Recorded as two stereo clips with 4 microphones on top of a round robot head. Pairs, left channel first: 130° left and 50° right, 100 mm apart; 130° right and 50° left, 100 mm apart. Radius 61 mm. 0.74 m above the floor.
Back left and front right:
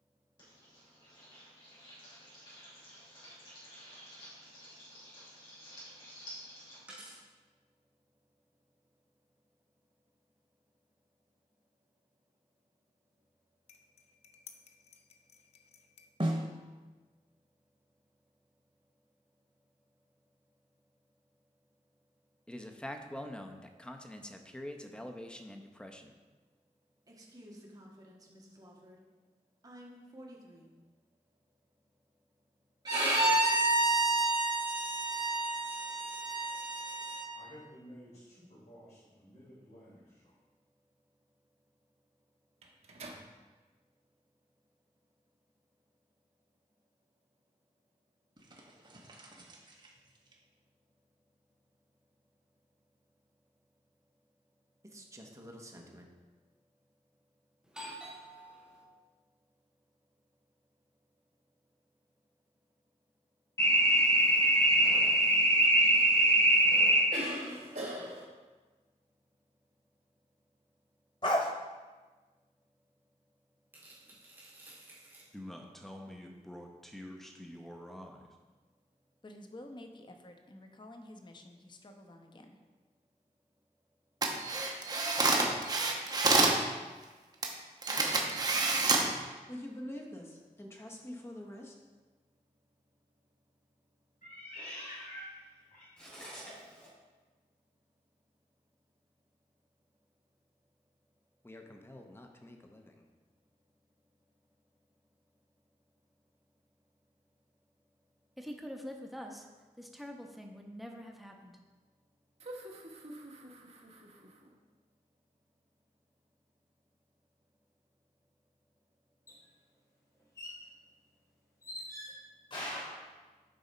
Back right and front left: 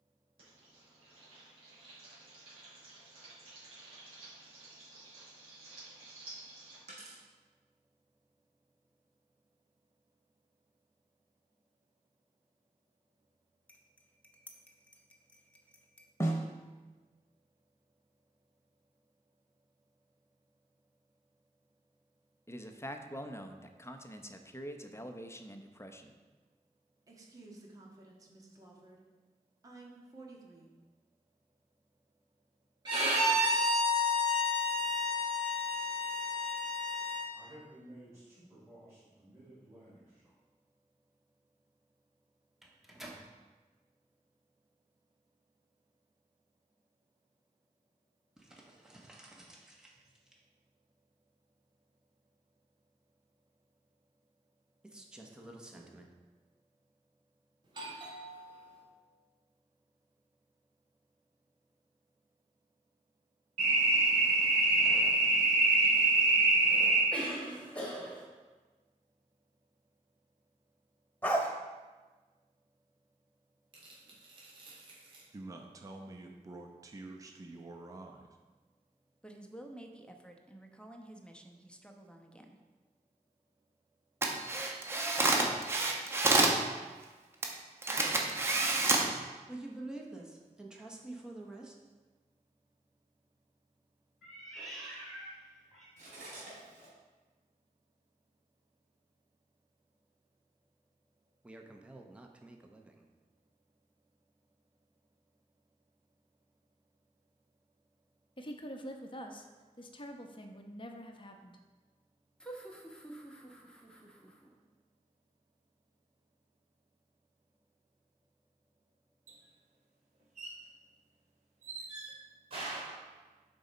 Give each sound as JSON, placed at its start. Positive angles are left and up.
{"t": 0.4, "sound": "frying", "azimuth_deg": 85, "distance_m": 4.0}
{"t": 6.9, "sound": "a dropped coin", "azimuth_deg": 25, "distance_m": 2.5}
{"t": 13.7, "sound": "cutlery clinking", "azimuth_deg": 155, "distance_m": 0.6}
{"t": 16.2, "sound": "a snare drum", "azimuth_deg": -75, "distance_m": 0.6}
{"t": 22.5, "sound": "a man speaking", "azimuth_deg": -160, "distance_m": 0.6}
{"t": 27.1, "sound": "a woman speaking", "azimuth_deg": 0, "distance_m": 1.4}
{"t": 32.9, "sound": "a violin", "azimuth_deg": 0, "distance_m": 3.0}
{"t": 37.3, "sound": "a man speaking", "azimuth_deg": 115, "distance_m": 3.0}
{"t": 42.6, "sound": "a microwave", "azimuth_deg": -35, "distance_m": 1.0}
{"t": 48.4, "sound": "crumpling", "azimuth_deg": -30, "distance_m": 1.1}
{"t": 54.8, "sound": "a man speaking", "azimuth_deg": -25, "distance_m": 1.1}
{"t": 57.6, "sound": "a doorbell", "azimuth_deg": 30, "distance_m": 1.5}
{"t": 63.6, "sound": "an alarm", "azimuth_deg": 70, "distance_m": 4.0}
{"t": 67.1, "sound": "a cough", "azimuth_deg": -50, "distance_m": 3.0}
{"t": 71.2, "sound": "a dog barking", "azimuth_deg": 160, "distance_m": 0.6}
{"t": 73.7, "sound": "tearing paper", "azimuth_deg": 20, "distance_m": 2.0}
{"t": 75.3, "sound": "a man speaking", "azimuth_deg": 45, "distance_m": 0.7}
{"t": 79.2, "sound": "a woman speaking", "azimuth_deg": 155, "distance_m": 0.7}
{"t": 84.2, "sound": "a drill", "azimuth_deg": -10, "distance_m": 1.0}
{"t": 89.5, "sound": "a woman speaking", "azimuth_deg": 125, "distance_m": 1.1}
{"t": 94.2, "sound": "a cat meowing", "azimuth_deg": 145, "distance_m": 2.5}
{"t": 96.0, "sound": "cutlery clinking", "azimuth_deg": 45, "distance_m": 3.5}
{"t": 101.4, "sound": "a man speaking", "azimuth_deg": 110, "distance_m": 0.7}
{"t": 108.4, "sound": "a woman speaking", "azimuth_deg": -140, "distance_m": 0.6}
{"t": 112.4, "sound": "laughter", "azimuth_deg": -45, "distance_m": 1.3}
{"t": 119.3, "sound": "a squeak", "azimuth_deg": 70, "distance_m": 1.4}
{"t": 122.5, "sound": "a gunshot", "azimuth_deg": 85, "distance_m": 2.5}